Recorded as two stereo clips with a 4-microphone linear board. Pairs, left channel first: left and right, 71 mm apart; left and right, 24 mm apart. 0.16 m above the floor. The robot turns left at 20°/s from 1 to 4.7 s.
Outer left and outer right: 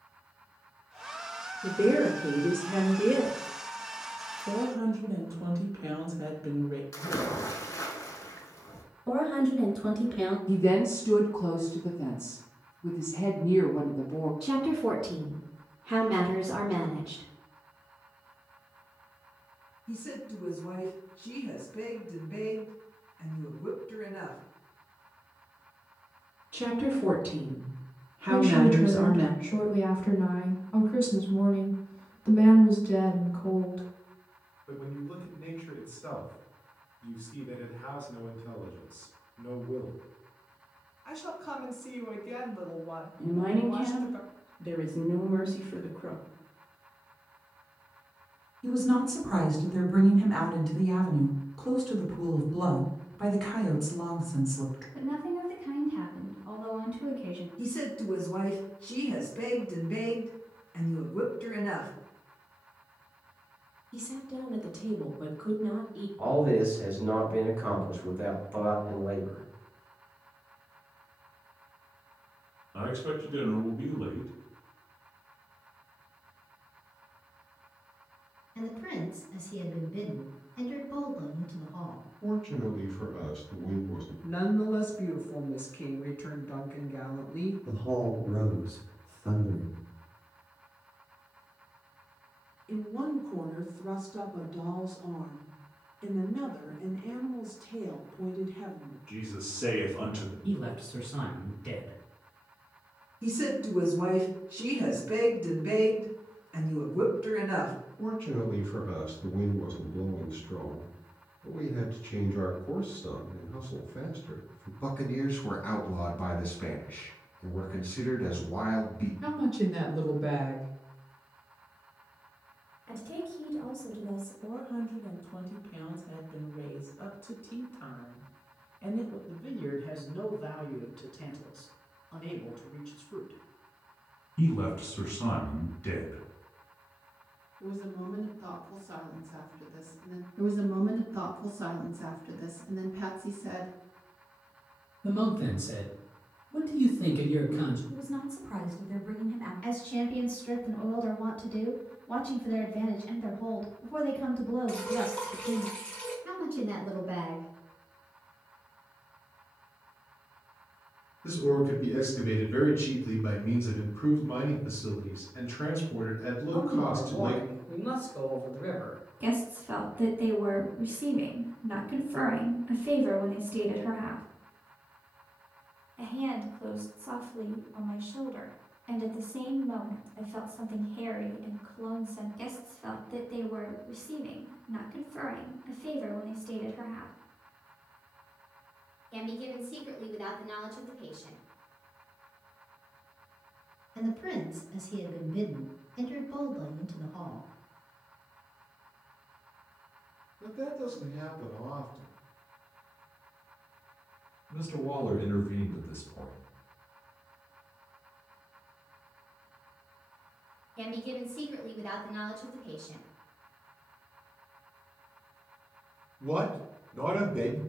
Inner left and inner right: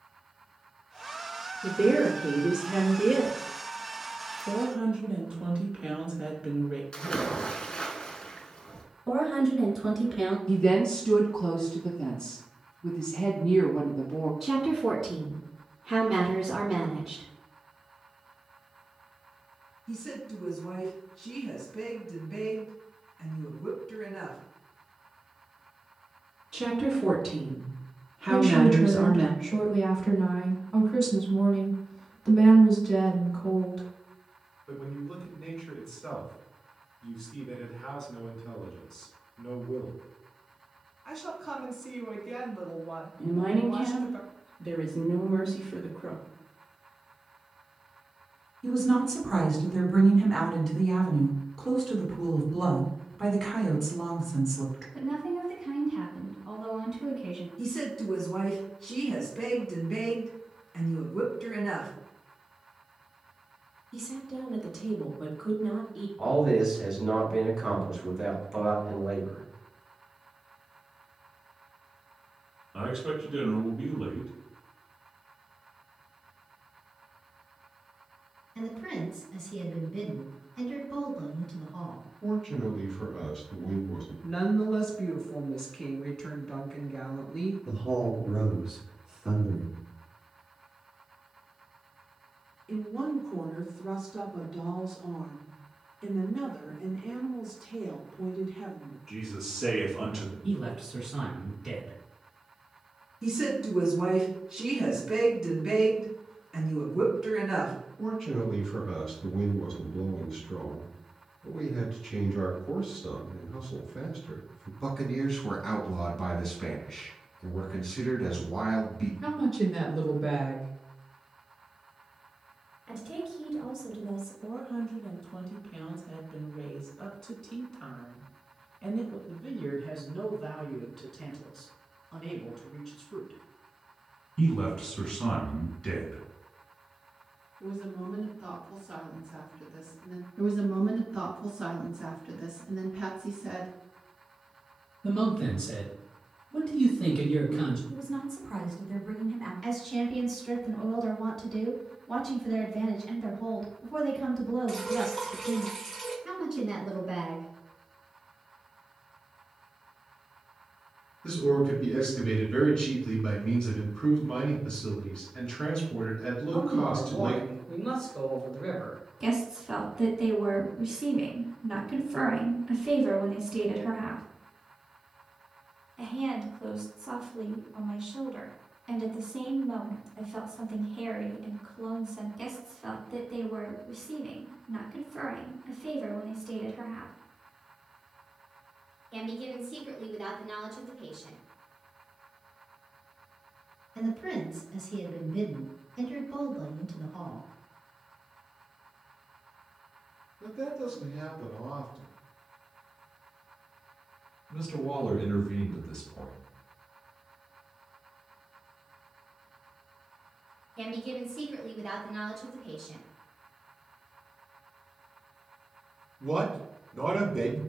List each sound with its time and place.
1.6 s a woman speaking: 105° right, 1.3 m; by 3.3 s 140° right, 1.3 m
4.5 s a woman speaking: 50° right (ahead or behind), 1.7 m
6.9 s a splash: 50° left (ahead or behind), 0.5 m
9.1 s a woman speaking: 5° left (ahead or behind), 1.2 m
10.5 s a woman speaking: 35° left (ahead or behind), 1.3 m
14.4 s a woman speaking: 10° right (ahead or behind), 1.3 m
19.9 s a woman speaking: 25° left (ahead or behind), 1.3 m
26.5 s a woman speaking: 25° right (ahead or behind), 1.9 m
28.3 s a woman speaking: 20° left (ahead or behind), 1.1 m
34.7 s a man speaking: 20° left (ahead or behind), 1.3 m
41.0 s a woman speaking: 5° left (ahead or behind), 1.1 m
43.2 s a woman speaking: 10° right (ahead or behind), 1.5 m
48.6 s a woman speaking: 5° left (ahead or behind), 1.5 m
54.9 s a woman speaking: 20° right (ahead or behind), 1.5 m
57.6 s a woman speaking: 15° left (ahead or behind), 1.0 m
63.9 s a woman speaking: 10° right (ahead or behind), 1.4 m
66.2 s a man speaking: 25° right (ahead or behind), 1.2 m
72.7 s a man speaking: 35° right (ahead or behind), 1.6 m
78.5 s a woman speaking: 20° left (ahead or behind), 1.5 m
82.2 s a man speaking: 5° right (ahead or behind), 1.7 m
84.2 s a woman speaking: 30° left (ahead or behind), 1.2 m
87.7 s a man speaking: 20° right (ahead or behind), 1.8 m
92.7 s a woman speaking: 5° right (ahead or behind), 1.6 m
99.1 s a man speaking: 15° right (ahead or behind), 1.2 m
100.4 s a man speaking: centre (ahead or behind), 1.8 m
103.2 s a woman speaking: 20° right (ahead or behind), 1.7 m
108.0 s a man speaking: 10° left (ahead or behind), 1.8 m
114.8 s a man speaking: 20° left (ahead or behind), 1.2 m
119.2 s a woman speaking: 5° right (ahead or behind), 1.7 m
122.9 s a woman speaking: 35° right (ahead or behind), 1.8 m
124.4 s a woman speaking: 30° left (ahead or behind), 1.2 m
129.3 s a man speaking: 10° left (ahead or behind), 1.3 m
134.4 s a man speaking: 30° left (ahead or behind), 1.7 m
137.6 s a woman speaking: 40° right (ahead or behind), 1.9 m
140.4 s a woman speaking: 40° right (ahead or behind), 1.8 m
145.0 s a man speaking: 30° left (ahead or behind), 1.2 m
147.9 s a woman speaking: 15° right (ahead or behind), 1.9 m
149.6 s a woman speaking: 20° left (ahead or behind), 1.1 m
154.7 s dripping: 15° left (ahead or behind), 0.9 m
156.2 s a woman speaking: 25° right (ahead or behind), 1.4 m
161.2 s a man speaking: 35° left (ahead or behind), 1.5 m
166.5 s a man speaking: 25° left (ahead or behind), 1.3 m
169.2 s a woman speaking: 25° right (ahead or behind), 1.2 m
176.0 s a woman speaking: 20° right (ahead or behind), 1.1 m
182.4 s a woman speaking: 5° left (ahead or behind), 1.0 m
189.1 s a woman speaking: centre (ahead or behind), 1.1 m
193.9 s a woman speaking: centre (ahead or behind), 1.8 m
200.4 s a man speaking: 5° right (ahead or behind), 1.6 m
204.5 s a man speaking: 35° left (ahead or behind), 1.2 m
210.8 s a woman speaking: 10° left (ahead or behind), 1.8 m
216.2 s a man speaking: 15° right (ahead or behind), 1.0 m